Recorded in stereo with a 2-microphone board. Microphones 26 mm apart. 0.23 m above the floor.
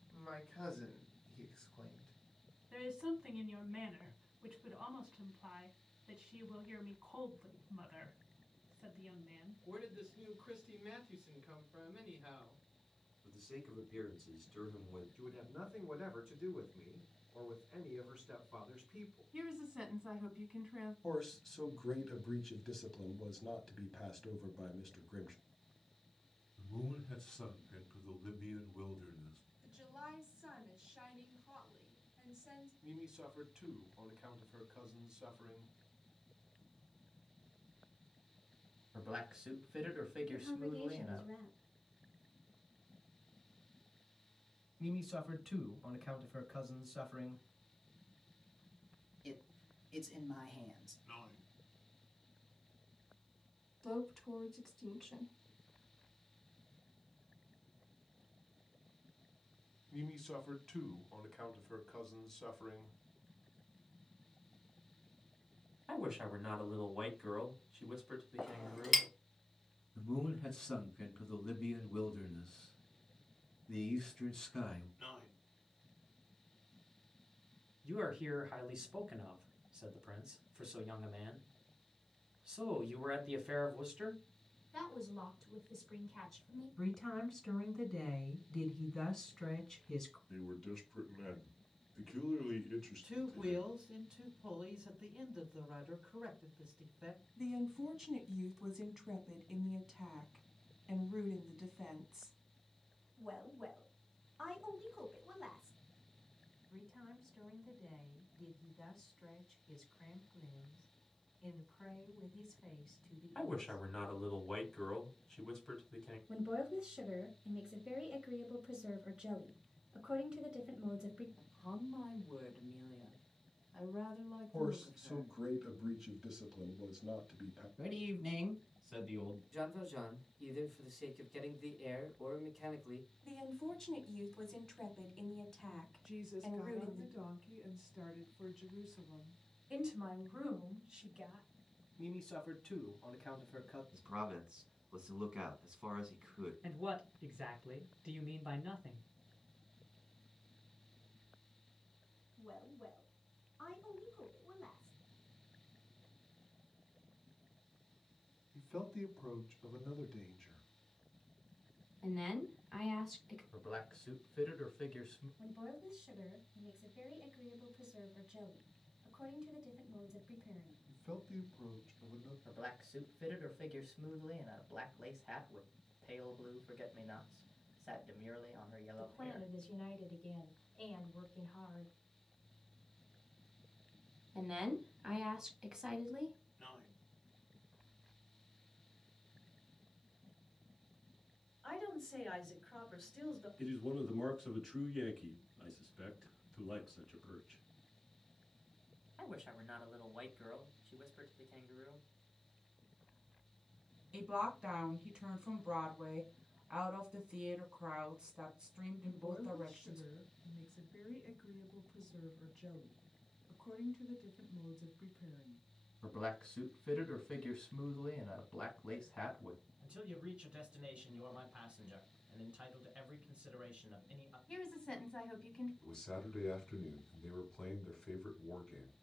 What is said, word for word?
My cousin, he exclaimed. There is something in your manner which would almost imply that she will hear me coldly, mother, said the young man. Where did this new Christy Mathewson come from, anyhow? For the sake of appearances, Durham would... She would have nothing whatever to do with me, or with any of her stepfather's people. Here is a sentence I hope you can translate. Of course, so great a breach of discipline was not to be passed over by Mister Grimshaw. The moon had sunk into the Libyan wilderness. The July sun is shining hotly, and sends... Mimi suffered too, on account of her cousin's suffering. Her black suit fitted her figure smoothly enough. Mimi suffered too, on account of her cousin's suffering. It, it's in my hands. Nine. Slope towards extinction. Mimi suffered too, on account of her cousin's suffering. I wish I were not a little white girl, she whispered to the kangaroo. The moon had sunk into the Libyan wilderness. The eastern sky. Nine. You are here highly spoken of, said the prince, for so young a man. So, you were at the affair of Worcester? That was locked with the spring catch for me. Three times during the day did he thus stretch his... They were desperate men, peculiarly interested. Two wheels and two pulleys at the end of the rudder corrected this defect. The unfortunate youth was intrepid in the attack and rude in the defense. Well, well, I only hope it will last. Three times during the day did he thus stretch his cramped limbs and pray with his face to the... I wish I were not a little white girl, she whispered to the king. When boiled with sugar, it makes a very agreeable preserve or jelly, according to the different modes of... Bre- Upon my word, Amelia, I rather like... Of course, so great a breach of discipline was not to be... Pa- Good evening, said the old Jean Valjean, either for the sake of getting the air or mechanically. The unfortunate youth was intrepid in the attack. Jesus and got on the donkey and started for Jerusalem. Into my room she got. Mimi suffered too, on account of her cut. His province was to look out as far as he could. And what, exactly, do you mean by nothing? Well, well, I only hope it will last. He felt the approach of another danger. And then I asked... Her black suit fitted her figure smooth. When boiled with sugar, it makes a very agreeable preserve or jelly, according to the different modes of preparing. He felt the approach of another... Her black suit fitted her figure smoothly, and a black lace hat with pale blue forget-me-nots sat demurely on her yellow hair. The planet is united again, and working hard. And then I asked excitedly... Nine. I don't say Isaac Cropper steals the... It is one of the marks of a true Yankee, I suspect, to like such a perch. I wish I were not a little white girl, she whispered to the kangaroo. A block down, he turned from Broadway. Out of the theater crowds that streamed in both directions. Sugar makes a very agreeable preserve or jelly, according to the different modes of preparing. Her black suit fitted her figure smoothly, and a black lace hat with... Until you reach your destination, you are my passenger, and entitled to every consideration of any... Here is a sentence I hope you can... It was Saturday afternoon, and they were playing their favorite war game.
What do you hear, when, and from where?
0.1 s a man speaking: 20° left (ahead or behind), 1.6 m; by 2.1 s 25° left (ahead or behind), 1.5 m
2.7 s a woman speaking: 35° right (ahead or behind), 1.8 m
9.7 s a man speaking: 25° right (ahead or behind), 1.4 m
13.2 s a man speaking: 15° left (ahead or behind), 1.9 m
15.2 s a man speaking: 30° right (ahead or behind), 2 m
19.3 s a woman speaking: 30° right (ahead or behind), 1.9 m
21.0 s a man speaking: 10° left (ahead or behind), 1.1 m
26.6 s a man speaking: 25° left (ahead or behind), 1.1 m
29.6 s a woman speaking: 25° right (ahead or behind), 1.5 m
32.8 s a man speaking: 30° right (ahead or behind), 1.1 m
38.9 s a man speaking: 30° right (ahead or behind), 1.0 m
40.3 s a woman speaking: 25° left (ahead or behind), 1.6 m
44.8 s a man speaking: 10° right (ahead or behind), 2.0 m
49.2 s a man speaking: centre (ahead or behind), 1.0 m
51.0 s a man speaking: 20° left (ahead or behind), 2 m
53.8 s a woman speaking: 10° left (ahead or behind), 1.4 m
59.9 s a man speaking: 15° left (ahead or behind), 1.2 m
65.9 s a man speaking: 15° right (ahead or behind), 1.7 m
68.4 s a clink: centre (ahead or behind), 1.0 m
70.0 s a man speaking: 25° left (ahead or behind), 1.9 m
75.0 s a man speaking: 25° right (ahead or behind), 2 m
77.8 s a man speaking: 35° right (ahead or behind), 1.3 m
84.7 s a woman speaking: centre (ahead or behind), 2 m
86.8 s a woman speaking: 15° left (ahead or behind), 2.5 m
90.3 s a man speaking: centre (ahead or behind), 1.6 m
93.0 s a man speaking: 30° right (ahead or behind), 1.1 m
97.4 s a woman speaking: 15° right (ahead or behind), 1.4 m
103.2 s a woman speaking: 15° right (ahead or behind), 1.8 m
106.7 s a woman speaking: 10° left (ahead or behind), 1.9 m
113.3 s a man speaking: 20° left (ahead or behind), 1.4 m
116.3 s a woman speaking: 25° right (ahead or behind), 1.7 m
121.4 s a woman speaking: 5° left (ahead or behind), 1.6 m
124.5 s a man speaking: 10° right (ahead or behind), 1.1 m
127.8 s a man speaking: 10° right (ahead or behind), 2 m
129.5 s a man speaking: 5° right (ahead or behind), 1.2 m
133.2 s a woman speaking: 15° left (ahead or behind), 1.3 m
136.0 s a woman speaking: 10° right (ahead or behind), 2 m
139.7 s a woman speaking: 35° right (ahead or behind), 1.6 m
142.0 s a man speaking: 25° left (ahead or behind), 1.1 m
143.9 s a man speaking: 40° right (ahead or behind), 1.7 m
146.6 s a man speaking: 40° right (ahead or behind), 1.4 m
152.4 s a woman speaking: 20° left (ahead or behind), 1.7 m
158.5 s a man speaking: 10° left (ahead or behind), 1.8 m
162.0 s a woman speaking: 5° left (ahead or behind), 1.9 m
163.5 s a man speaking: 30° left (ahead or behind), 1.3 m
165.4 s a woman speaking: 25° right (ahead or behind), 2 m
170.9 s a man speaking: 5° right (ahead or behind), 1.2 m
172.4 s a man speaking: 5° right (ahead or behind), 1.0 m
179.0 s a woman speaking: 35° left (ahead or behind), 1.1 m
184.3 s a woman speaking: 25° right (ahead or behind), 1.2 m
186.6 s a man speaking: 10° left (ahead or behind), 1.3 m
191.6 s a woman speaking: 15° left (ahead or behind), 1.6 m
193.6 s a man speaking: 10° left (ahead or behind), 1.6 m
199.2 s a man speaking: 20° right (ahead or behind), 0.9 m
204.1 s a woman speaking: 45° right (ahead or behind), 1.3 m
209.0 s a woman speaking: 10° left (ahead or behind), 1.3 m
216.0 s a man speaking: 30° left (ahead or behind), 1.6 m
219.8 s a man speaking: 45° right (ahead or behind), 1.3 m
224.5 s a woman speaking: 40° left (ahead or behind), 1.3 m
225.8 s a man speaking: 30° left (ahead or behind), 1.3 m